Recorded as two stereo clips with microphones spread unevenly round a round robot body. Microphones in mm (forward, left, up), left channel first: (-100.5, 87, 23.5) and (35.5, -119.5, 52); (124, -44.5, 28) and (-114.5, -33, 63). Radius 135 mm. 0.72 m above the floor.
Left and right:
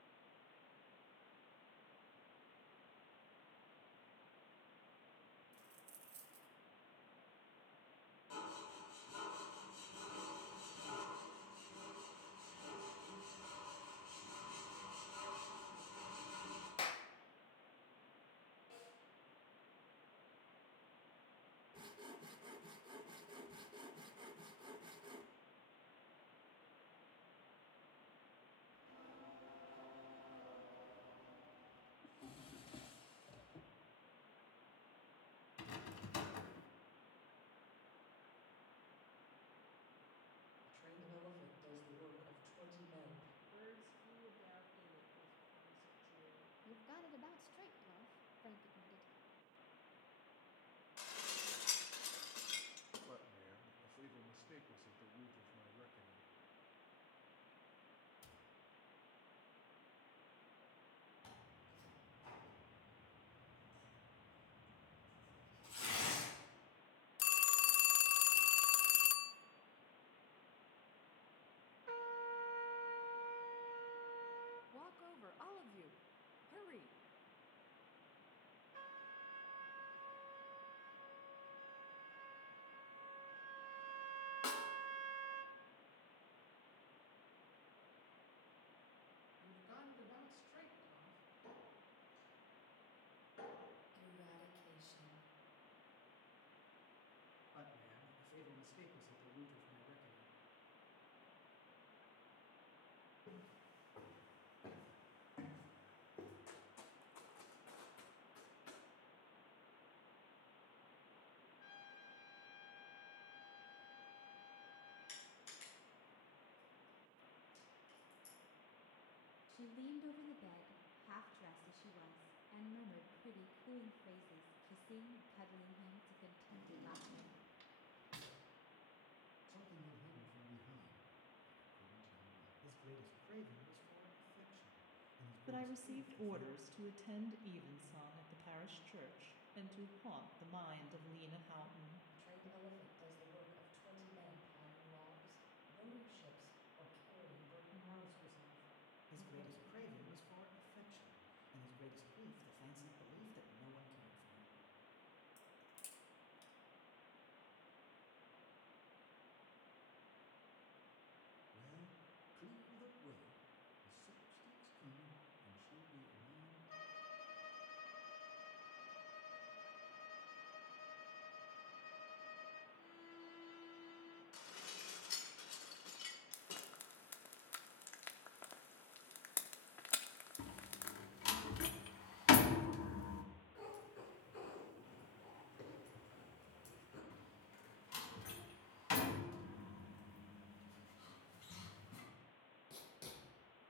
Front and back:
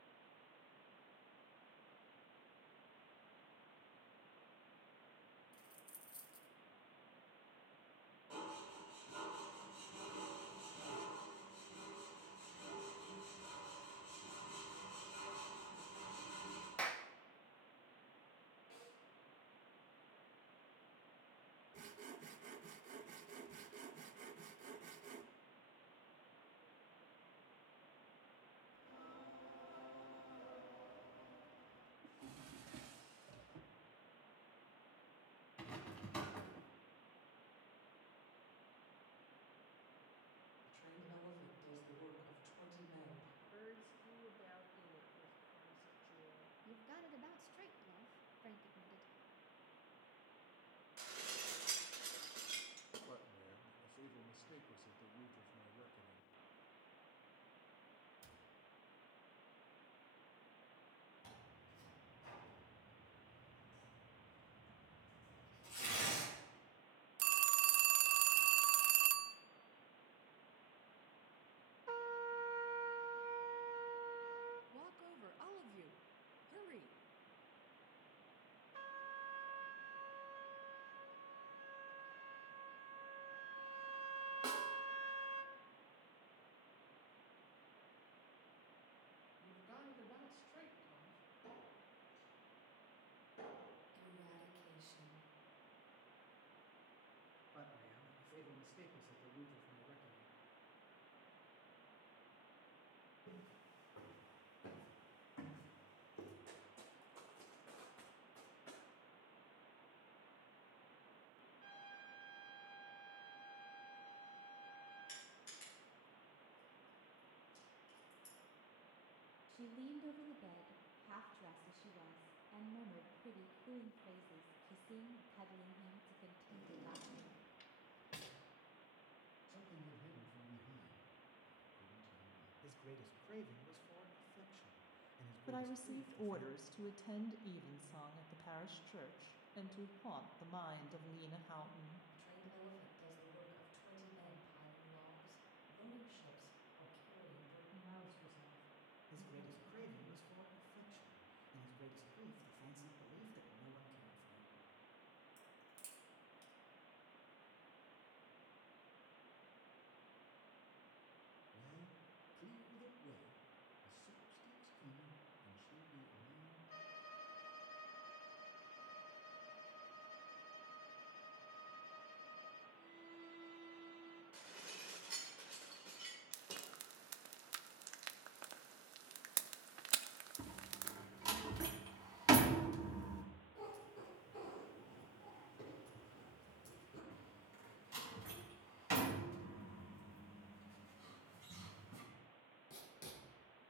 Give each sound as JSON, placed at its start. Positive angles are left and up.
{"t": 5.5, "sound": "a dropped coin", "azimuth_deg": -80, "distance_m": 1.2}
{"t": 8.3, "sound": "dishes clattering", "azimuth_deg": 90, "distance_m": 3.0}
{"t": 10.1, "sound": "dishes clattering", "azimuth_deg": 45, "distance_m": 6.0}
{"t": 16.8, "sound": "a clap", "azimuth_deg": 70, "distance_m": 0.8}
{"t": 18.7, "sound": "a snare drum", "azimuth_deg": 50, "distance_m": 6.0}
{"t": 21.7, "sound": "sawing", "azimuth_deg": -125, "distance_m": 0.6}
{"t": 28.7, "sound": "singing", "azimuth_deg": -20, "distance_m": 1.8}
{"t": 32.0, "sound": "a drawer", "azimuth_deg": -170, "distance_m": 0.8}
{"t": 35.6, "sound": "a rattle", "azimuth_deg": 85, "distance_m": 1.1}
{"t": 40.7, "sound": "a woman speaking", "azimuth_deg": 40, "distance_m": 4.0}
{"t": 43.4, "sound": "a woman speaking", "azimuth_deg": -55, "distance_m": 1.1}
{"t": 46.6, "sound": "a woman speaking", "azimuth_deg": 150, "distance_m": 0.6}
{"t": 51.0, "sound": "dishes clattering", "azimuth_deg": 120, "distance_m": 1.8}
{"t": 53.1, "sound": "a man speaking", "azimuth_deg": 35, "distance_m": 1.0}
{"t": 58.2, "sound": "a cupboard door", "azimuth_deg": 155, "distance_m": 1.7}
{"t": 61.2, "sound": "tearing paper", "azimuth_deg": 55, "distance_m": 5.0}
{"t": 67.2, "sound": "a phone ringing", "azimuth_deg": 150, "distance_m": 0.5}
{"t": 71.9, "sound": "a trumpet", "azimuth_deg": -105, "distance_m": 0.7}
{"t": 74.7, "sound": "a woman speaking", "azimuth_deg": -175, "distance_m": 0.6}
{"t": 78.7, "sound": "a trumpet", "azimuth_deg": -115, "distance_m": 1.2}
{"t": 84.4, "sound": "a snare drum", "azimuth_deg": 100, "distance_m": 1.7}
{"t": 89.4, "sound": "a woman speaking", "azimuth_deg": 85, "distance_m": 3.5}
{"t": 91.4, "sound": "a clink", "azimuth_deg": 60, "distance_m": 5.5}
{"t": 93.9, "sound": "a woman speaking", "azimuth_deg": 155, "distance_m": 3.0}
{"t": 97.5, "sound": "a man speaking", "azimuth_deg": 90, "distance_m": 2.5}
{"t": 103.3, "sound": "footsteps", "azimuth_deg": 45, "distance_m": 5.5}
{"t": 106.5, "sound": "footsteps", "azimuth_deg": 120, "distance_m": 2.0}
{"t": 111.6, "sound": "a trumpet", "azimuth_deg": 110, "distance_m": 4.0}
{"t": 115.1, "sound": "crushing", "azimuth_deg": 55, "distance_m": 6.0}
{"t": 119.5, "sound": "a woman speaking", "azimuth_deg": 110, "distance_m": 0.9}
{"t": 126.5, "sound": "a drawer", "azimuth_deg": -60, "distance_m": 1.5}
{"t": 129.5, "sound": "a man speaking", "azimuth_deg": 80, "distance_m": 3.5}
{"t": 132.6, "sound": "a man speaking", "azimuth_deg": -95, "distance_m": 1.5}
{"t": 135.5, "sound": "a woman speaking", "azimuth_deg": -25, "distance_m": 0.8}
{"t": 142.1, "sound": "a woman speaking", "azimuth_deg": 25, "distance_m": 3.5}
{"t": 147.7, "sound": "a woman speaking", "azimuth_deg": 90, "distance_m": 6.0}
{"t": 149.1, "sound": "a man speaking", "azimuth_deg": 140, "distance_m": 2.5}
{"t": 155.4, "sound": "a crack", "azimuth_deg": 120, "distance_m": 3.0}
{"t": 161.5, "sound": "a man speaking", "azimuth_deg": 45, "distance_m": 1.2}
{"t": 166.7, "sound": "a violin", "azimuth_deg": 60, "distance_m": 1.3}
{"t": 172.7, "sound": "a violin", "azimuth_deg": 120, "distance_m": 2.5}
{"t": 174.3, "sound": "dishes clattering", "azimuth_deg": 90, "distance_m": 1.7}
{"t": 176.3, "sound": "frying", "azimuth_deg": -155, "distance_m": 0.6}
{"t": 180.4, "sound": "a door slam", "azimuth_deg": 100, "distance_m": 1.1}
{"t": 183.6, "sound": "a cat meowing", "azimuth_deg": 70, "distance_m": 3.5}
{"t": 187.1, "sound": "a door slam", "azimuth_deg": 95, "distance_m": 3.5}
{"t": 192.7, "sound": "writing", "azimuth_deg": 50, "distance_m": 3.0}